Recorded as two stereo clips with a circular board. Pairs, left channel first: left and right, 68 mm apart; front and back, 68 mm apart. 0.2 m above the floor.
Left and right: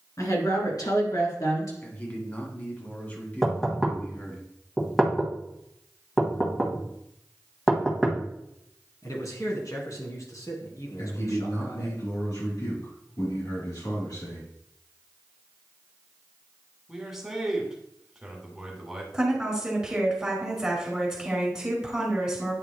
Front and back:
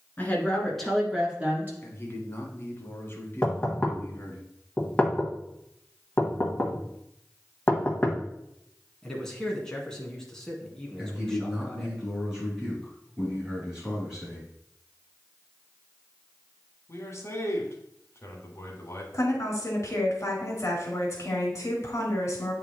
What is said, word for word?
I had Robert telegraph that. And he did not need Laura's review when he heard it. And it was here that Jefferson used to sit in the evenings. And he did not need Laura's rebuke when he heard his father say, "We are saved!" shouted the boy in delight. Clement Austin appeared five minutes afterwards carrying two ponderous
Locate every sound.
0.2 s a woman speaking: 60° left, 2 m; by 1.7 s 120° left, 2.5 m
1.8 s a man speaking: 30° left, 1.5 m
3.4 s knocking: 10° left, 1.2 m
9.0 s a man speaking: 80° left, 1.7 m
11.0 s a man speaking: 100° left, 3.5 m
16.9 s a man speaking: 10° right, 1.6 m
19.1 s a woman speaking: 15° right, 1.7 m